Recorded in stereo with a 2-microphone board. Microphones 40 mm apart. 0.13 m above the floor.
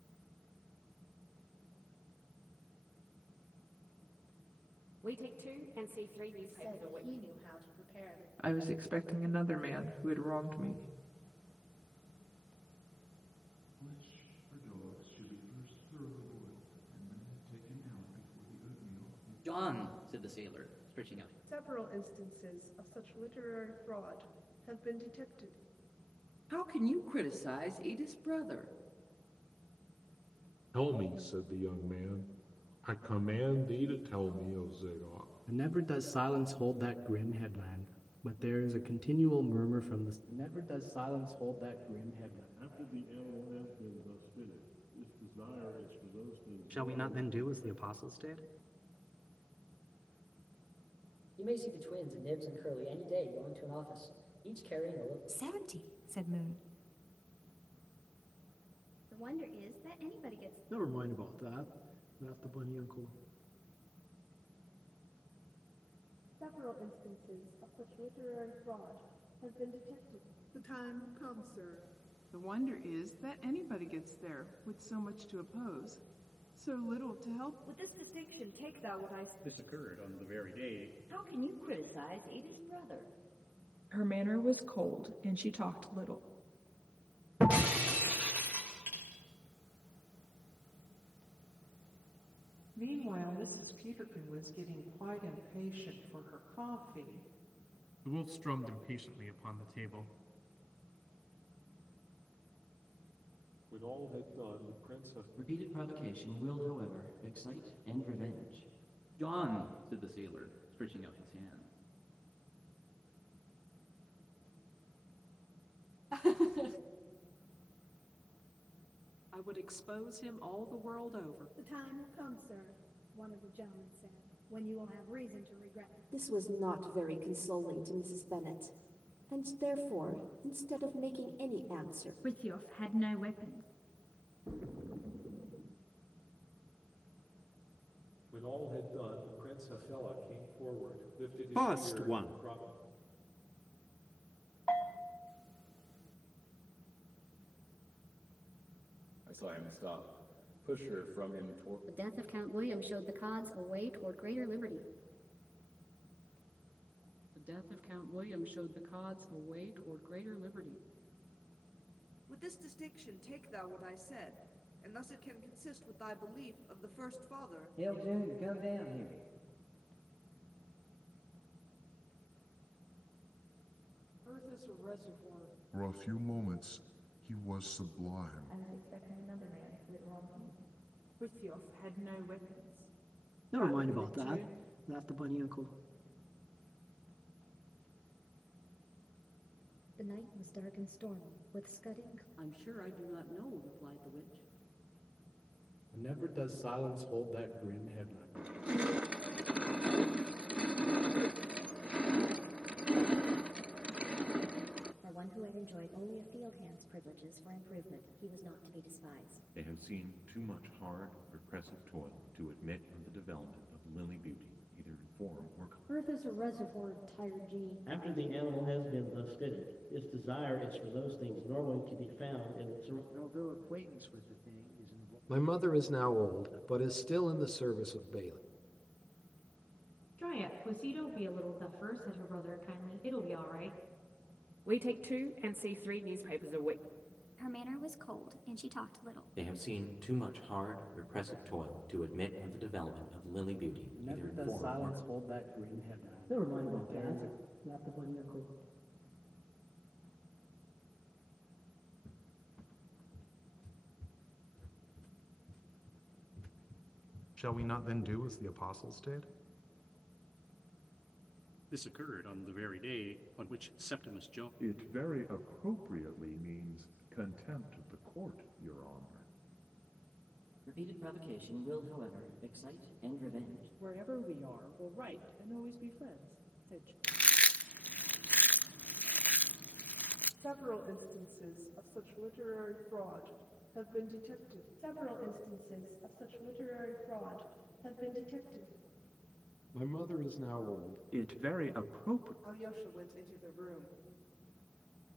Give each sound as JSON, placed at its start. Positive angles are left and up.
{"t": 5.0, "sound": "a woman speaking", "side_deg": -65, "distance_m": 4.0}
{"t": 6.4, "sound": "a woman speaking", "side_deg": -5, "distance_m": 6.0}
{"t": 8.4, "sound": "a woman speaking", "side_deg": -35, "distance_m": 1.9}
{"t": 13.8, "sound": "a man speaking", "side_deg": 25, "distance_m": 9.5}
{"t": 19.4, "sound": "a man speaking", "side_deg": 0, "distance_m": 3.0}
{"t": 21.5, "sound": "a woman speaking", "side_deg": 25, "distance_m": 2.0}
{"t": 26.5, "sound": "a woman speaking", "side_deg": -5, "distance_m": 2.5}
{"t": 30.7, "sound": "a man speaking", "side_deg": -20, "distance_m": 1.4}
{"t": 35.5, "sound": "a man speaking", "side_deg": -10, "distance_m": 1.1}
{"t": 40.3, "sound": "a man speaking", "side_deg": -25, "distance_m": 5.0}
{"t": 42.6, "sound": "a man speaking", "side_deg": -75, "distance_m": 5.5}
{"t": 46.7, "sound": "a man speaking", "side_deg": -35, "distance_m": 1.4}
{"t": 51.4, "sound": "a man speaking", "side_deg": 15, "distance_m": 5.5}
{"t": 55.3, "sound": "a woman speaking", "side_deg": 5, "distance_m": 1.3}
{"t": 59.1, "sound": "a woman speaking", "side_deg": -20, "distance_m": 3.0}
{"t": 60.7, "sound": "a man speaking", "side_deg": -35, "distance_m": 2.0}
{"t": 66.4, "sound": "a woman speaking", "side_deg": -40, "distance_m": 4.0}
{"t": 70.5, "sound": "a woman speaking", "side_deg": 15, "distance_m": 1.6}
{"t": 72.3, "sound": "a woman speaking", "side_deg": -20, "distance_m": 1.0}
{"t": 77.7, "sound": "a woman speaking", "side_deg": -40, "distance_m": 3.5}
{"t": 79.4, "sound": "a man speaking", "side_deg": -30, "distance_m": 2.5}
{"t": 81.1, "sound": "a woman speaking", "side_deg": -30, "distance_m": 4.0}
{"t": 83.9, "sound": "a woman speaking", "side_deg": -30, "distance_m": 2.0}
{"t": 87.4, "sound": "breaking glass", "side_deg": -35, "distance_m": 9.5}
{"t": 92.8, "sound": "a woman speaking", "side_deg": -45, "distance_m": 7.5}
{"t": 98.0, "sound": "a man speaking", "side_deg": -10, "distance_m": 1.8}
{"t": 103.7, "sound": "a man speaking", "side_deg": -75, "distance_m": 4.0}
{"t": 105.4, "sound": "a man speaking", "side_deg": 30, "distance_m": 6.0}
{"t": 109.2, "sound": "a man speaking", "side_deg": -15, "distance_m": 2.0}
{"t": 116.1, "sound": "laughter", "side_deg": -15, "distance_m": 1.3}
{"t": 119.3, "sound": "a woman speaking", "side_deg": -5, "distance_m": 1.6}
{"t": 121.6, "sound": "a woman speaking", "side_deg": -40, "distance_m": 3.5}
{"t": 126.1, "sound": "a woman speaking", "side_deg": -70, "distance_m": 3.0}
{"t": 132.2, "sound": "a woman speaking", "side_deg": 30, "distance_m": 1.8}
{"t": 134.5, "sound": "a splash", "side_deg": -50, "distance_m": 0.8}
{"t": 138.3, "sound": "a man speaking", "side_deg": 0, "distance_m": 7.5}
{"t": 141.6, "sound": "a man speaking", "side_deg": 5, "distance_m": 1.1}
{"t": 144.7, "sound": "a bell", "side_deg": 35, "distance_m": 3.0}
{"t": 149.3, "sound": "a man speaking", "side_deg": -65, "distance_m": 5.0}
{"t": 151.9, "sound": "a woman speaking", "side_deg": -50, "distance_m": 2.5}
{"t": 157.3, "sound": "a woman speaking", "side_deg": -35, "distance_m": 2.0}
{"t": 162.3, "sound": "a woman speaking", "side_deg": 5, "distance_m": 2.0}
{"t": 167.8, "sound": "a man speaking", "side_deg": -15, "distance_m": 4.0}
{"t": 174.2, "sound": "a woman speaking", "side_deg": 0, "distance_m": 5.5}
{"t": 175.7, "sound": "a man speaking", "side_deg": 5, "distance_m": 1.1}
{"t": 178.5, "sound": "a woman speaking", "side_deg": -45, "distance_m": 6.0}
{"t": 181.2, "sound": "a woman speaking", "side_deg": -50, "distance_m": 5.0}
{"t": 183.5, "sound": "a man speaking", "side_deg": -25, "distance_m": 1.5}
{"t": 190.0, "sound": "a woman speaking", "side_deg": 25, "distance_m": 2.0}
{"t": 192.4, "sound": "a woman speaking", "side_deg": -5, "distance_m": 1.9}
{"t": 195.9, "sound": "a man speaking", "side_deg": 10, "distance_m": 5.0}
{"t": 198.3, "sound": "crushing", "side_deg": -30, "distance_m": 0.6}
{"t": 205.0, "sound": "a woman speaking", "side_deg": -55, "distance_m": 4.0}
{"t": 209.6, "sound": "a man speaking", "side_deg": -40, "distance_m": 3.0}
{"t": 215.9, "sound": "a woman speaking", "side_deg": 10, "distance_m": 2.0}
{"t": 217.9, "sound": "a man speaking", "side_deg": 30, "distance_m": 8.5}
{"t": 223.1, "sound": "a man speaking", "side_deg": -40, "distance_m": 1.7}
{"t": 225.3, "sound": "a man speaking", "side_deg": 15, "distance_m": 1.2}
{"t": 230.2, "sound": "a woman speaking", "side_deg": 30, "distance_m": 5.0}
{"t": 234.7, "sound": "a woman speaking", "side_deg": -60, "distance_m": 2.5}
{"t": 237.4, "sound": "a woman speaking", "side_deg": 10, "distance_m": 1.2}
{"t": 239.4, "sound": "a man speaking", "side_deg": 10, "distance_m": 4.0}
{"t": 243.9, "sound": "a man speaking", "side_deg": -70, "distance_m": 5.5}
{"t": 246.3, "sound": "a man speaking", "side_deg": -35, "distance_m": 4.0}
{"t": 252.1, "sound": "a cupboard door", "side_deg": 15, "distance_m": 1.8}
{"t": 257.4, "sound": "a man speaking", "side_deg": 20, "distance_m": 1.1}
{"t": 261.7, "sound": "a man speaking", "side_deg": 0, "distance_m": 1.2}
{"t": 264.6, "sound": "a man speaking", "side_deg": -30, "distance_m": 1.8}
{"t": 270.7, "sound": "a man speaking", "side_deg": -45, "distance_m": 5.0}
{"t": 273.8, "sound": "a woman speaking", "side_deg": -70, "distance_m": 3.5}
{"t": 277.0, "sound": "chewing", "side_deg": 35, "distance_m": 0.6}
{"t": 280.4, "sound": "a woman speaking", "side_deg": -50, "distance_m": 6.0}
{"t": 284.8, "sound": "a woman speaking", "side_deg": 25, "distance_m": 4.0}
{"t": 289.7, "sound": "a man speaking", "side_deg": 35, "distance_m": 2.5}
{"t": 291.1, "sound": "a man speaking", "side_deg": -25, "distance_m": 1.7}
{"t": 292.4, "sound": "a woman speaking", "side_deg": -5, "distance_m": 7.0}